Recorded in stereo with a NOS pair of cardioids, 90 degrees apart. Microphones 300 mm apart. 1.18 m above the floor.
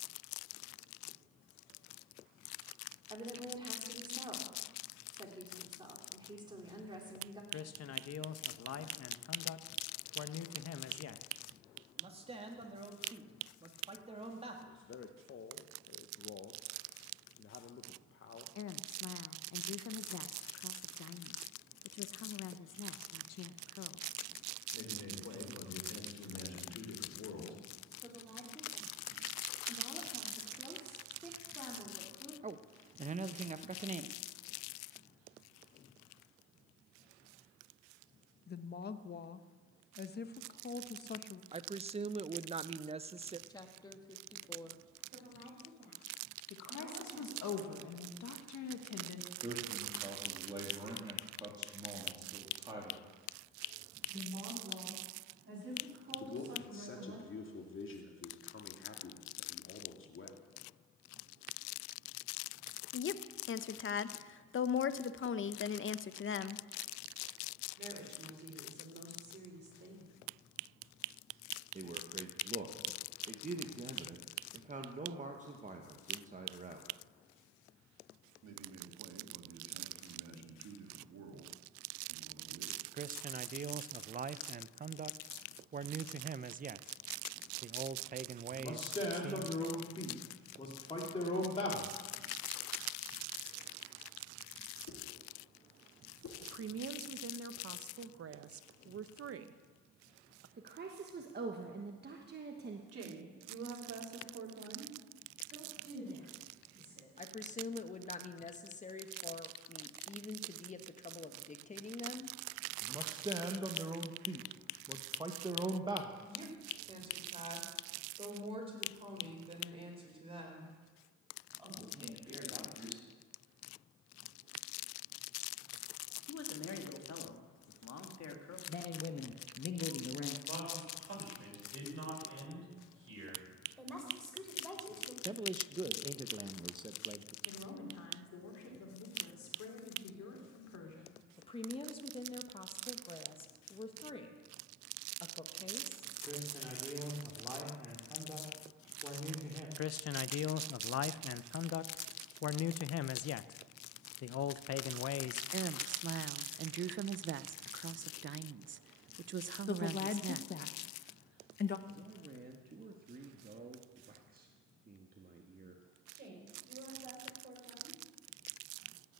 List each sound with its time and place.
3.1 s a woman speaking: 15° right, 3.5 m
7.5 s a man speaking: 55° left, 1.1 m
11.9 s a man speaking: 20° right, 2.5 m
14.7 s a man speaking: 40° left, 1.0 m
18.6 s a woman speaking: 55° left, 0.7 m
24.7 s a man speaking: 55° left, 3.5 m
28.0 s a woman speaking: 5° left, 3 m
32.4 s a man speaking: 25° right, 0.8 m
38.5 s a woman speaking: 35° left, 1.0 m
41.5 s a woman speaking: 20° right, 0.6 m
43.5 s a woman speaking: 15° left, 1.7 m
45.1 s a woman speaking: 40° right, 6.5 m
46.5 s a woman speaking: 70° left, 1.6 m
49.4 s a man speaking: 15° right, 2.5 m
54.1 s a woman speaking: 40° right, 9 m
56.2 s a man speaking: 40° left, 2.5 m
62.9 s a woman speaking: 40° left, 0.8 m
67.8 s a woman speaking: 35° right, 5 m
71.8 s a man speaking: 25° right, 1.4 m
78.4 s a man speaking: 70° right, 2.5 m
82.9 s a man speaking: 30° right, 0.6 m
88.5 s a man speaking: 20° left, 2.5 m
94.9 s a whoosh: 65° left, 2.5 m
96.4 s a woman speaking: 50° right, 1.0 m
100.6 s a woman speaking: 35° right, 1.4 m
102.9 s a woman speaking: 55° right, 3 m
105.5 s a woman speaking: 35° right, 8.5 m
107.2 s a woman speaking: 25° left, 1.4 m
112.8 s a man speaking: 15° right, 1.3 m
116.2 s a woman speaking: 20° right, 5 m
121.6 s a man speaking: 15° right, 7.5 m
126.3 s a man speaking: 60° left, 2 m
128.7 s a man speaking: 35° left, 1.2 m
130.5 s a man speaking: 45° right, 5.5 m
133.8 s a woman speaking: straight ahead, 5.5 m
135.2 s a man speaking: 15° right, 0.7 m
137.4 s a woman speaking: 65° left, 3.5 m
141.4 s a woman speaking: 20° left, 1.6 m
146.2 s a man speaking: 5° right, 3 m
149.8 s a man speaking: 50° left, 0.6 m
155.5 s a woman speaking: 40° right, 0.5 m
159.7 s a woman speaking: 35° left, 1.1 m
161.9 s a man speaking: 30° right, 1.5 m
166.2 s a woman speaking: 30° right, 6 m